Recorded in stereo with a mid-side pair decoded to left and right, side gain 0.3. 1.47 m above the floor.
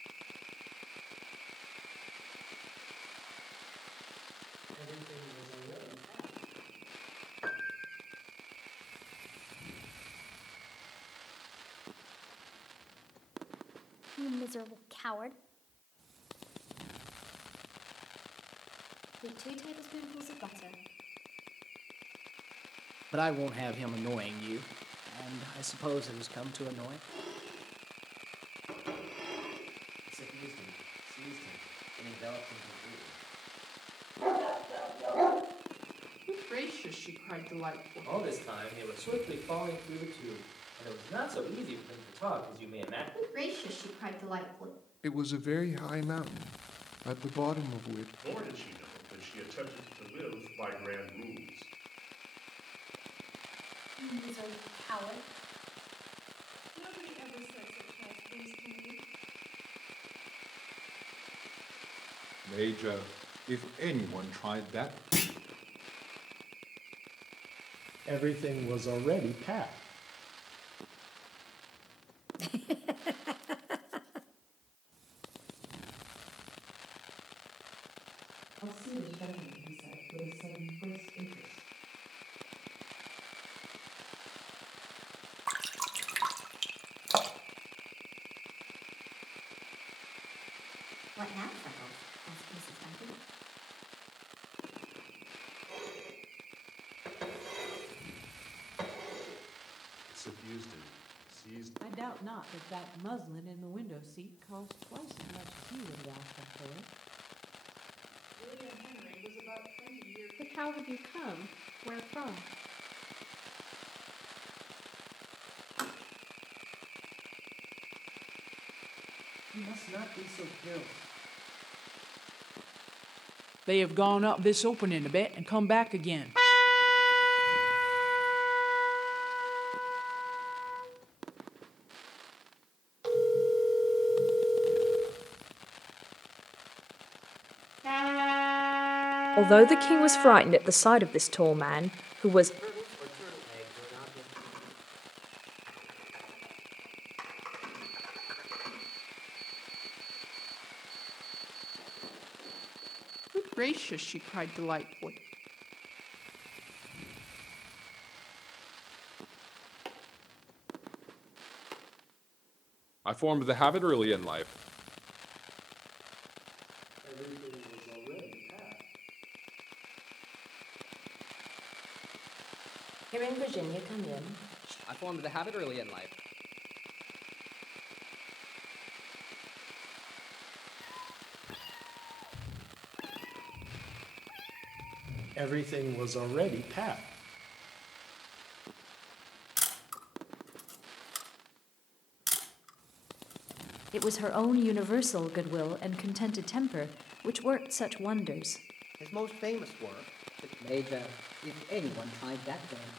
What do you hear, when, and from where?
4.7 s a man speaking: 35° right, 9 m
7.4 s a piano: 5° right, 1.4 m
14.2 s a woman speaking: 10° left, 1.1 m
19.2 s a woman speaking: 70° left, 2.5 m
23.1 s a man speaking: 25° right, 0.9 m
27.1 s dishes clattering: 45° right, 7.5 m
30.1 s a man speaking: 65° right, 3.5 m
34.2 s a dog barking: 50° right, 7.5 m
36.3 s a woman speaking: 45° right, 4 m
38.0 s a man speaking: 70° right, 6.5 m
43.1 s a woman speaking: 50° right, 10 m
45.0 s a man speaking: 60° left, 0.8 m
48.2 s a man speaking: 35° right, 8.5 m
54.0 s a woman speaking: 30° right, 9 m
56.8 s a woman speaking: 50° right, 6.5 m
62.5 s a man speaking: 60° right, 1.7 m
65.1 s a clunk: 35° left, 1.1 m
68.1 s a man speaking: 65° right, 1.1 m
72.4 s a giggle: straight ahead, 0.8 m
78.6 s a woman speaking: 45° right, 9 m
85.5 s dripping: 45° right, 1.3 m
91.2 s a woman speaking: 60° right, 5 m
95.7 s dishes clattering: 55° right, 4.5 m
100.1 s a man speaking: 5° right, 4 m
101.8 s a woman speaking: 30° right, 1.8 m
108.4 s a woman speaking: 30° right, 8.5 m
110.4 s a woman speaking: 5° left, 1.6 m
115.8 s tapping: 65° right, 2 m
119.5 s a man speaking: 35° right, 3 m
123.7 s a woman speaking: 20° right, 0.6 m
126.3 s a trumpet: 5° left, 2.0 m
133.0 s a phone ringing: 60° right, 6.5 m
137.8 s a trumpet: 40° right, 6.5 m
139.4 s a man speaking: 5° left, 0.5 m
142.6 s a man speaking: 10° right, 4.5 m
144.3 s typing on a keyboard: 60° right, 7 m
147.8 s an alarm clock: 50° right, 9.5 m
153.3 s a woman speaking: 20° left, 0.7 m
159.8 s chopping: 45° right, 1.8 m
163.1 s a man speaking: 10° right, 0.8 m
167.0 s a man speaking: 35° right, 6 m
173.1 s a woman speaking: 20° right, 4 m
174.9 s a man speaking: 50° left, 1.0 m
180.8 s a cat meowing: 65° left, 3 m
185.4 s a man speaking: 65° right, 1.6 m
189.6 s a camera shutter: 10° right, 4.5 m
193.9 s a woman speaking: 55° left, 0.9 m
199.0 s a man speaking: 50° left, 1.6 m
200.6 s a man speaking: 20° left, 2.5 m